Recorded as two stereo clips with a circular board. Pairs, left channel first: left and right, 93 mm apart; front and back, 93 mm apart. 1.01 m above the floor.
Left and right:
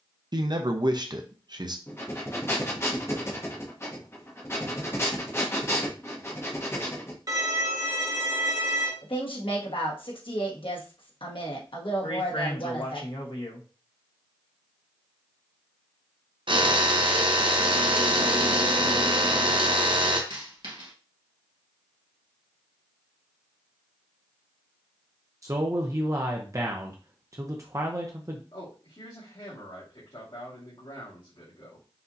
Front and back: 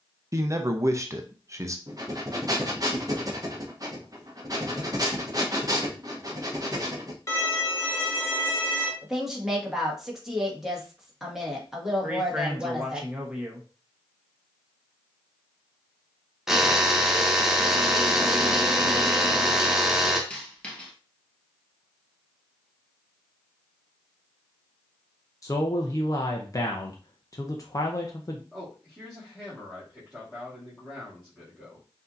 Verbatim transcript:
She never wished it. She's Thing should make about sixty-eight discs a minute, a little Three more than friends are what is that? watching over you. So will he lie bound till the twilight of the Oh, here's a hammer I picked up out in the grounds a bit ago.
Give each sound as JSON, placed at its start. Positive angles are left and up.
{"t": 0.3, "sound": "a man speaking", "azimuth_deg": -125, "distance_m": 0.7}
{"t": 1.9, "sound": "breathing", "azimuth_deg": 145, "distance_m": 0.8}
{"t": 7.3, "sound": "a violin", "azimuth_deg": -50, "distance_m": 1.1}
{"t": 9.0, "sound": "a woman speaking", "azimuth_deg": 95, "distance_m": 1.5}
{"t": 12.0, "sound": "a man speaking", "azimuth_deg": 100, "distance_m": 1.3}
{"t": 16.5, "sound": "a drill", "azimuth_deg": -95, "distance_m": 0.7}
{"t": 20.3, "sound": "a dropped coin", "azimuth_deg": -75, "distance_m": 1.7}
{"t": 25.4, "sound": "a man speaking", "azimuth_deg": -45, "distance_m": 0.6}
{"t": 28.5, "sound": "a man speaking", "azimuth_deg": 95, "distance_m": 2.0}